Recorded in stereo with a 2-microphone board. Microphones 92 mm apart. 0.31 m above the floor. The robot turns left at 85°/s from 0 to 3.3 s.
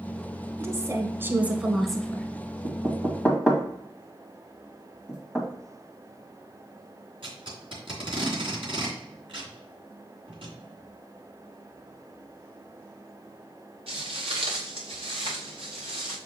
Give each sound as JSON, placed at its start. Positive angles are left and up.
{"t": 0.6, "sound": "a woman speaking", "azimuth_deg": -70, "distance_m": 1.2}
{"t": 2.6, "sound": "knocking", "side_deg": -50, "distance_m": 1.8}
{"t": 7.2, "sound": "tape being pulled", "side_deg": -70, "distance_m": 3.0}
{"t": 13.9, "sound": "footsteps", "side_deg": -85, "distance_m": 3.0}